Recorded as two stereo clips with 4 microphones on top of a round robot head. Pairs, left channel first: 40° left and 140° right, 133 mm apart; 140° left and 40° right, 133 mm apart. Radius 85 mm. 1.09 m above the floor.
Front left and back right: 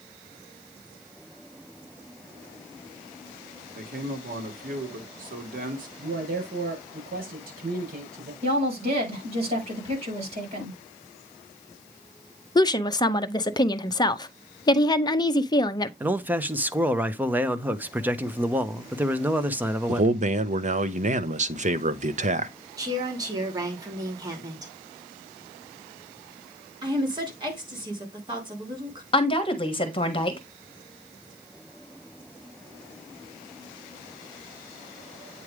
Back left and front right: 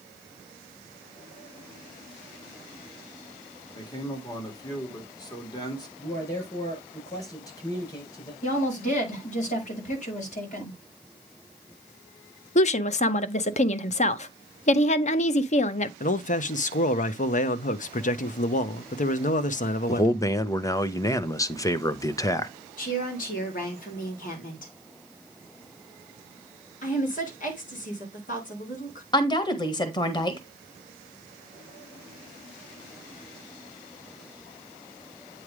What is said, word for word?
I came upon a few, but so dense. You are therefore requested to communicate to them. He almost did, just after the picture was taken. Lucian was somewhat of this opinion himself, yet he had an uneasy feeling that an old-fashioned squirrel rifle lay on hooks projecting from the wall, but there was no other sign of a weapon. The whole band were now unanimous in favor of the attack. Cheer on cheer rang from the encampment. I am in such ecstasies at the thoughts of a little... Undoubtedly, said Thorndyke.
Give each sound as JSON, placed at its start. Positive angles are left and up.
{"t": 3.8, "sound": "a man speaking", "azimuth_deg": -160, "distance_m": 2.5}
{"t": 6.0, "sound": "a man speaking", "azimuth_deg": -155, "distance_m": 4.5}
{"t": 8.4, "sound": "a woman speaking", "azimuth_deg": 175, "distance_m": 6.5}
{"t": 12.6, "sound": "a woman speaking", "azimuth_deg": 100, "distance_m": 0.6}
{"t": 16.0, "sound": "a man speaking", "azimuth_deg": 145, "distance_m": 0.7}
{"t": 19.9, "sound": "a man speaking", "azimuth_deg": -160, "distance_m": 0.7}
{"t": 22.8, "sound": "a woman speaking", "azimuth_deg": 155, "distance_m": 2.5}
{"t": 26.8, "sound": "a woman speaking", "azimuth_deg": 165, "distance_m": 4.0}
{"t": 29.1, "sound": "a woman speaking", "azimuth_deg": 85, "distance_m": 1.5}